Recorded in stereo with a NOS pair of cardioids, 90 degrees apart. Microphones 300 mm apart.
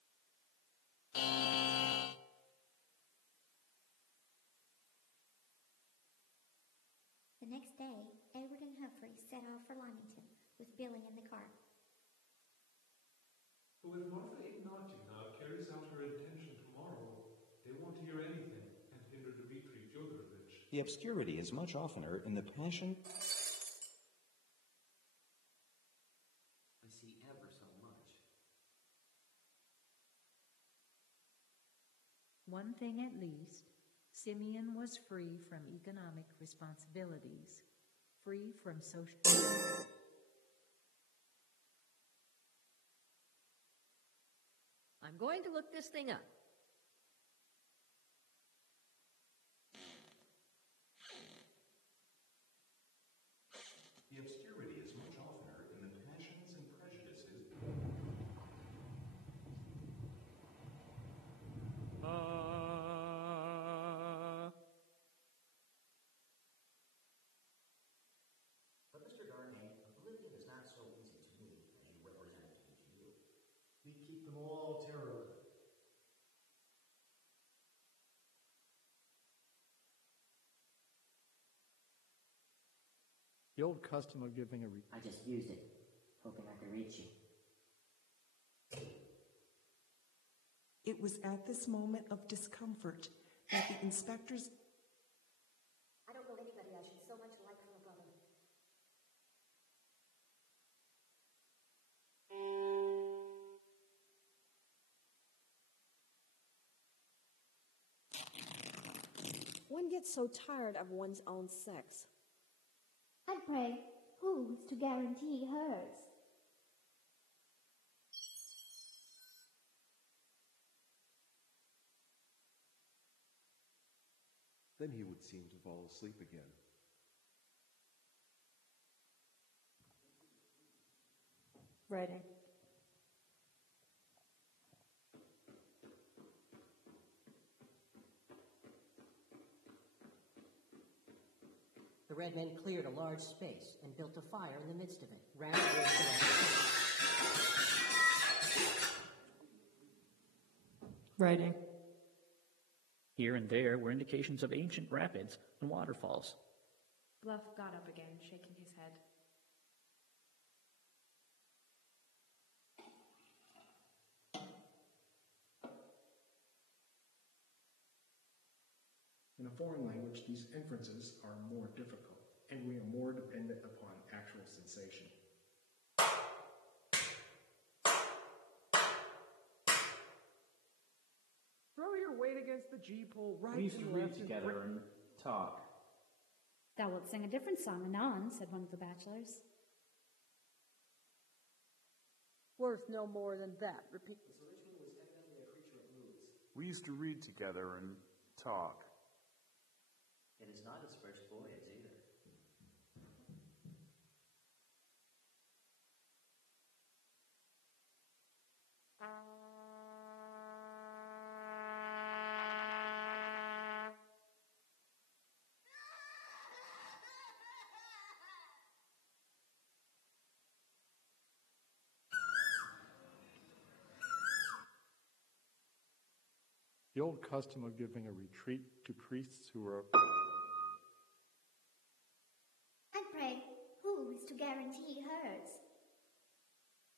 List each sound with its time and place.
1.1 s a buzzer: 55° left, 0.8 m
7.4 s a woman speaking: 30° left, 1.5 m
13.8 s a man speaking: 60° left, 5.5 m
20.7 s a man speaking: 20° left, 1.2 m
23.1 s breaking glass: 30° right, 2.5 m
26.8 s a man speaking: 65° left, 4 m
32.5 s a woman speaking: 35° left, 0.9 m
39.2 s a chime: 10° right, 1.2 m
45.0 s a woman speaking: 40° right, 0.5 m
49.7 s a squeak: straight ahead, 1.9 m
54.1 s a man speaking: 45° left, 9 m
57.5 s a rattle: straight ahead, 6 m
62.0 s singing: 65° right, 0.6 m
68.9 s a man speaking: 10° right, 6.5 m
73.8 s a man speaking: 15° right, 5.5 m
83.6 s a man speaking: 45° left, 0.6 m
84.9 s a man speaking: 10° right, 2.5 m
88.7 s a drawer: 10° right, 5.5 m
90.9 s a woman speaking: 45° left, 1.3 m
93.5 s a sneeze: 30° right, 2.5 m
96.1 s a woman speaking: 10° right, 6 m
102.3 s a violin: 25° right, 1.2 m
108.1 s tearing paper: 25° left, 1.0 m
109.7 s a woman speaking: 20° left, 0.5 m
113.3 s a woman speaking: 15° left, 1.0 m
118.1 s a chime: 10° right, 1.9 m
124.8 s a man speaking: 35° left, 0.9 m
129.8 s writing: 5° left, 1.0 m
135.1 s footsteps: 35° left, 7 m
142.1 s a man speaking: 10° right, 1.9 m
145.5 s breaking glass: 35° left, 5.5 m
149.0 s writing: 60° right, 0.9 m
153.2 s a man speaking: 40° right, 0.6 m
157.2 s a woman speaking: 50° left, 1.8 m
162.8 s a clink: 20° left, 3 m
169.4 s a man speaking: 40° left, 2.5 m
176.0 s a clap: 15° left, 5 m
181.8 s a woman speaking: 60° right, 0.7 m
183.5 s a man speaking: 15° right, 1.7 m
186.8 s a woman speaking: 25° left, 1.2 m
192.6 s a woman speaking: 10° right, 0.6 m
194.2 s a man speaking: 70° left, 9.5 m
196.6 s a man speaking: 10° right, 0.8 m
200.4 s a man speaking: 10° left, 4.5 m
202.2 s running footsteps: 55° left, 5 m
209.0 s a trumpet: 45° left, 0.7 m
215.7 s crying: 65° left, 2.5 m
222.1 s a bird: 65° left, 0.8 m
226.9 s a man speaking: straight ahead, 0.7 m
229.9 s a piano: 15° right, 1.5 m
232.9 s a woman speaking: 30° left, 2.5 m